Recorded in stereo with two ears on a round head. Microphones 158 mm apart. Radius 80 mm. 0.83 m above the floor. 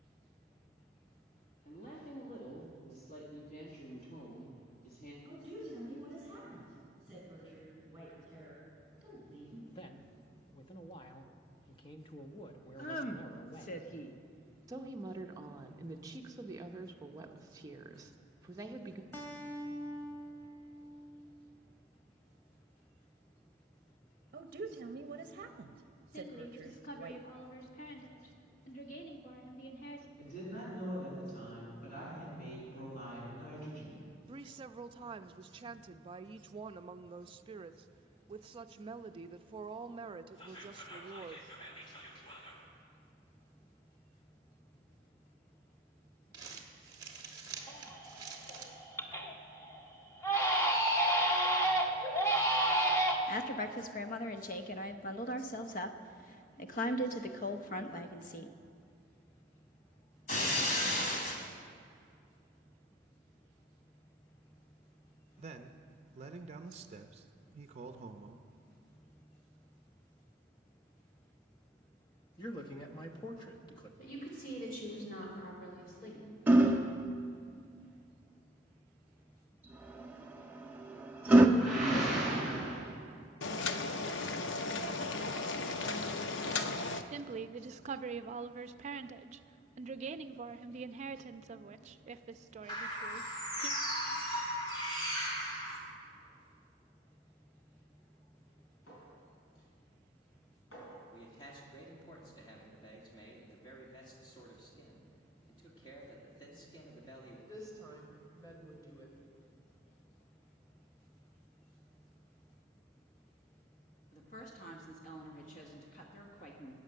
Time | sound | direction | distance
1.6 | a woman speaking | 45° left (ahead or behind) | 1.7 m
5.2 | a woman speaking | 10° right (ahead or behind) | 6.5 m
9.7 | a man speaking | 25° left (ahead or behind) | 0.9 m
12.8 | a woman speaking | 45° left (ahead or behind) | 0.9 m
14.7 | a woman speaking | 20° right (ahead or behind) | 0.8 m
19.1 | a guitar | 10° left (ahead or behind) | 1.6 m
24.3 | a woman speaking | 50° right (ahead or behind) | 0.7 m
26.1 | a woman speaking | 50° left (ahead or behind) | 1.5 m
30.2 | a woman speaking | 60° left (ahead or behind) | 6.5 m
34.3 | a woman speaking | 30° right (ahead or behind) | 0.5 m
40.4 | whispering | 30° left (ahead or behind) | 2.5 m
46.3 | crumpling | 20° right (ahead or behind) | 1.3 m
47.7 | a baby crying | 15° left (ahead or behind) | 1.0 m
53.3 | a woman speaking | 45° left (ahead or behind) | 0.8 m
60.3 | breaking glass | 50° left (ahead or behind) | 1.8 m
65.4 | a man speaking | 35° right (ahead or behind) | 0.6 m
72.4 | a man speaking | 25° left (ahead or behind) | 1.0 m
74.0 | a woman speaking | 50° left (ahead or behind) | 2.5 m
76.5 | hammering | 10° right (ahead or behind) | 0.7 m
81.6 | a whoosh | centre (ahead or behind) | 4.5 m
83.4 | boiling | 80° left | 0.6 m
87.1 | a woman speaking | 40° right (ahead or behind) | 0.5 m
92.7 | a bird | 25° left (ahead or behind) | 1.8 m
98.9 | a clink | 90° left | 5 m
101.1 | a man speaking | 25° left (ahead or behind) | 2 m
107.5 | a woman speaking | 25° left (ahead or behind) | 4 m
114.1 | a woman speaking | 45° left (ahead or behind) | 1.4 m